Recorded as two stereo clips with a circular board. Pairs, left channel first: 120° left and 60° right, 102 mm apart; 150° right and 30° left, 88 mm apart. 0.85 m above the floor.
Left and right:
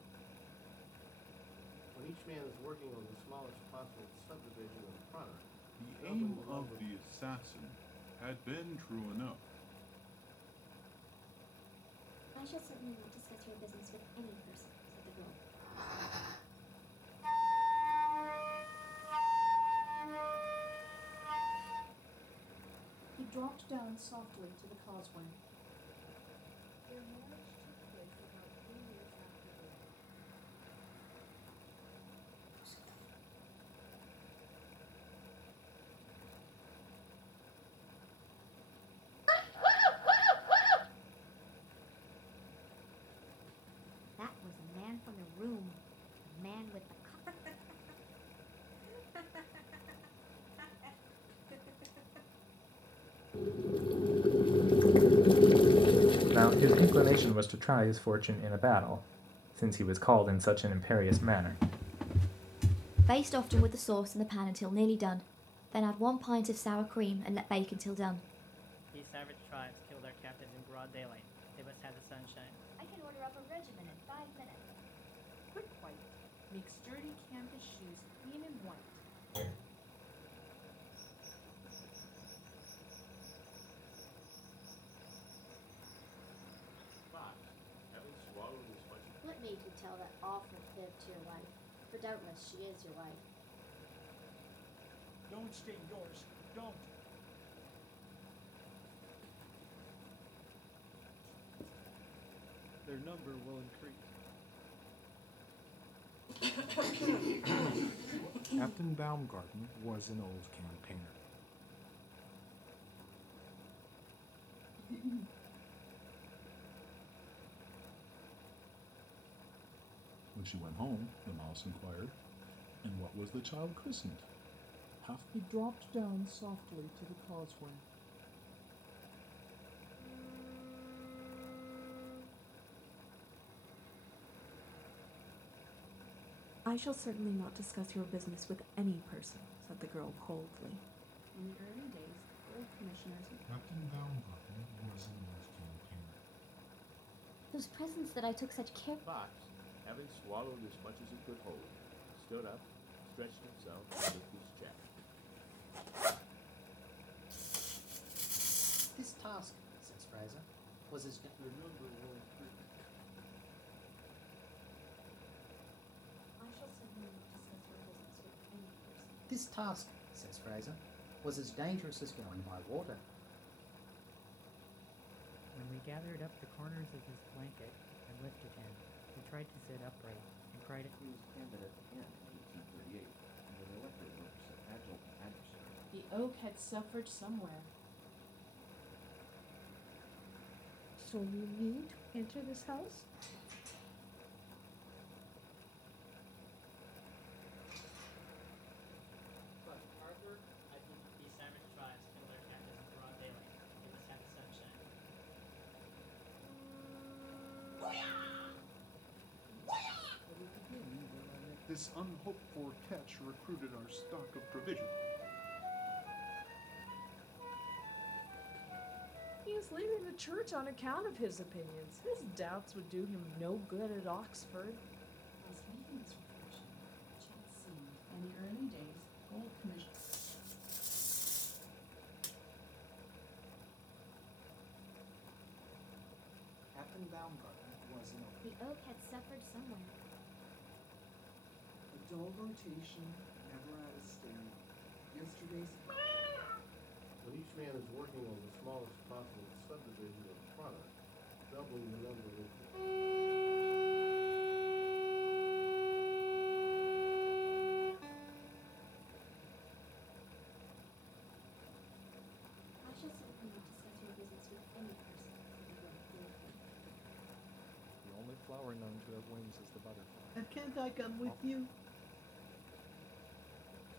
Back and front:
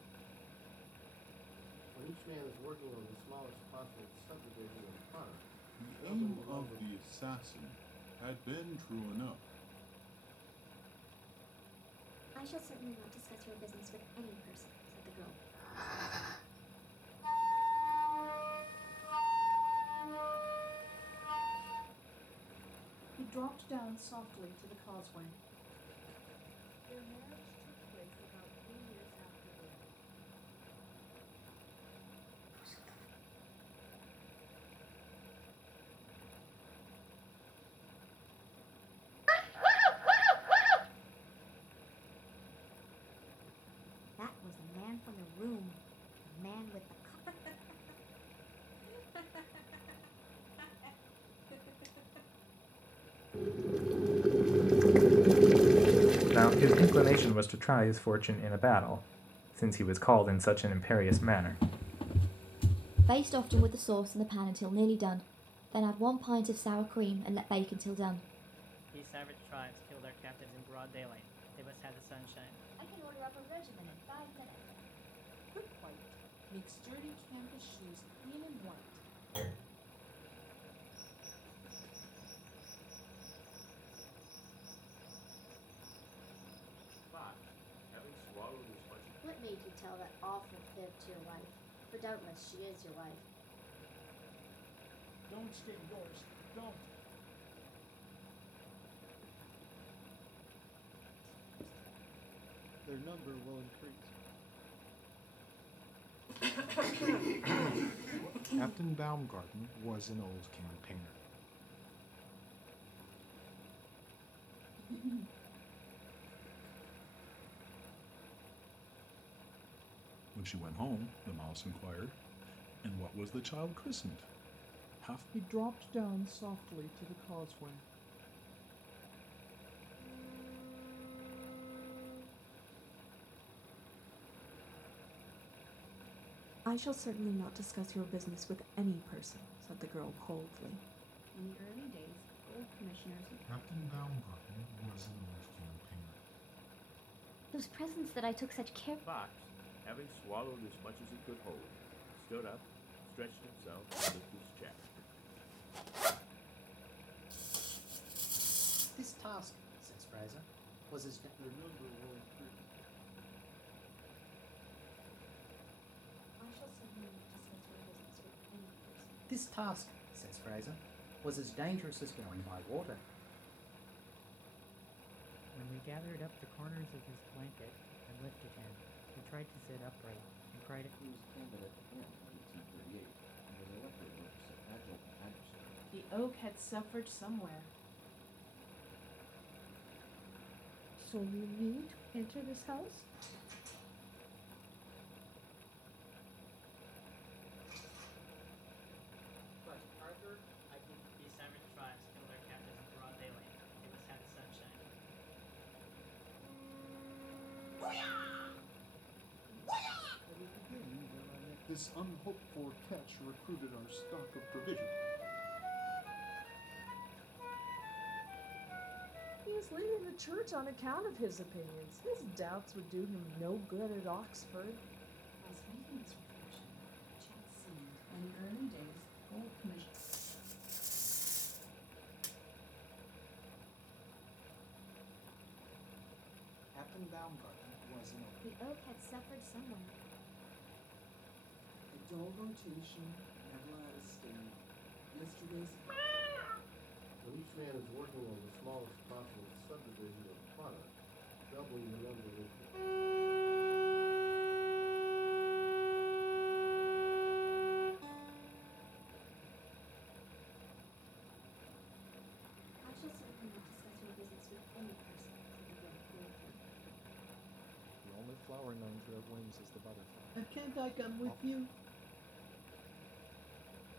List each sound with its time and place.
1.9 s a man speaking: 25° left, 2 m
5.8 s a man speaking: 15° left, 1.1 m
12.3 s a woman speaking: 125° left, 1.9 m
15.5 s breathing: 65° right, 1.7 m
17.2 s a flute: 145° right, 1.1 m
23.2 s a woman speaking: 85° right, 1.9 m
26.9 s a woman speaking: 60° right, 3 m
32.5 s whispering: 105° left, 1.6 m
39.3 s a scream: 105° left, 1.0 m
44.2 s a woman speaking: 125° right, 0.7 m
47.3 s laughter: 115° right, 1.6 m
51.8 s a finger snap: 135° left, 0.8 m
53.3 s boiling: 110° left, 0.6 m
56.3 s a man speaking: 95° right, 0.8 m
61.1 s a cupboard door: 145° right, 0.6 m
63.1 s a woman speaking: 30° left, 0.6 m
68.9 s a man speaking: 70° left, 0.6 m
72.8 s a woman speaking: 5° right, 3.5 m
75.5 s a woman speaking: 50° left, 1.3 m
79.3 s a clunk: 45° right, 2.5 m
80.9 s a bird: 50° right, 3 m
87.1 s a man speaking: 165° left, 2.5 m
89.2 s a woman speaking: 100° right, 1.8 m
95.3 s a man speaking: 150° right, 1.6 m
101.2 s writing: 130° left, 1.2 m
102.9 s a man speaking: 10° left, 0.8 m
106.3 s throat clearing: 140° left, 1.7 m
108.6 s a man speaking: 155° left, 0.5 m
114.8 s a giggle: 40° left, 1.3 m
120.3 s a man speaking: 60° right, 0.8 m
125.3 s a woman speaking: 45° right, 0.6 m
129.9 s a flute: straight behind, 2 m
136.7 s a woman speaking: 5° right, 0.9 m
141.3 s a woman speaking: 95° right, 1.1 m
143.5 s a man speaking: 70° right, 4 m
147.5 s a woman speaking: 135° left, 0.8 m
149.1 s a man speaking: 90° right, 0.6 m
153.9 s a zipper: 60° right, 0.9 m
157.3 s tape being pulled: 20° left, 2 m
159.0 s a man speaking: 15° right, 1.5 m
161.4 s a man speaking: 10° right, 1.1 m
166.4 s a woman speaking: straight behind, 3.5 m
169.3 s a man speaking: 25° right, 1.1 m
175.5 s a man speaking: 170° left, 0.6 m
181.0 s a man speaking: 170° right, 1.0 m
185.9 s a woman speaking: 85° right, 1.4 m
191.0 s a woman speaking: 65° left, 0.8 m
193.1 s a rattle: 10° right, 2.0 m
199.7 s a woman speaking: 120° left, 3 m
201.2 s a man speaking: 50° right, 3 m
206.4 s a flute: 115° left, 3 m
207.8 s a shout: 85° right, 3 m
210.2 s a man speaking: 80° left, 1.2 m
211.7 s a man speaking: 140° right, 1.1 m
213.9 s a flute: 55° right, 2.0 m
219.5 s a woman speaking: 35° left, 0.8 m
225.4 s a woman speaking: 110° left, 3 m
228.1 s a woman speaking: 175° left, 3 m
229.9 s tape being pulled: 80° left, 1.7 m
236.7 s a man speaking: 110° right, 1.8 m
238.4 s a woman speaking: 120° right, 0.8 m
241.9 s a woman speaking: 25° left, 1.8 m
245.9 s a cat meowing: 140° left, 1.2 m
247.2 s a man speaking: straight ahead, 2 m
252.7 s a violin: 90° right, 2.5 m
258.0 s a guitar: 15° left, 1.9 m
262.8 s a woman speaking: 155° left, 2 m
268.0 s a man speaking: 20° left, 0.7 m
270.4 s a man speaking: 30° left, 0.9 m